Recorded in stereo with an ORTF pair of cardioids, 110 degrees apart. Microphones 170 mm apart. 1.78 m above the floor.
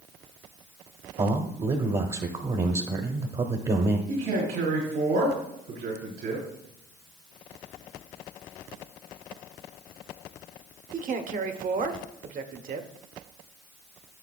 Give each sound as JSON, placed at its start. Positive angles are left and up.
{"t": 1.2, "sound": "a man speaking", "azimuth_deg": -35, "distance_m": 1.1}
{"t": 4.1, "sound": "a man speaking", "azimuth_deg": -70, "distance_m": 3.5}
{"t": 10.9, "sound": "a man speaking", "azimuth_deg": -50, "distance_m": 1.2}